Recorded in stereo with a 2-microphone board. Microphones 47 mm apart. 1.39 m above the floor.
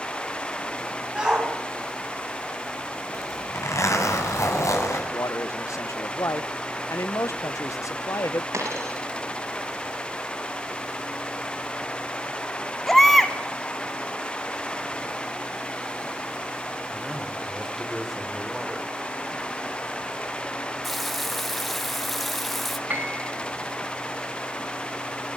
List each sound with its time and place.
1.1 s a shout: 15° right (ahead or behind), 9 m
3.1 s a zipper: 80° left, 8 m
5.1 s a man speaking: 80° left, 0.9 m
8.5 s a dropped coin: 75° right (ahead or behind), 9.5 m
12.9 s a baby crying: 5° left (ahead or behind), 3 m
16.9 s a man speaking: centre (ahead or behind), 4 m
20.8 s a running tap: centre (ahead or behind), 1.6 m
22.9 s a piano: 40° right (ahead or behind), 3 m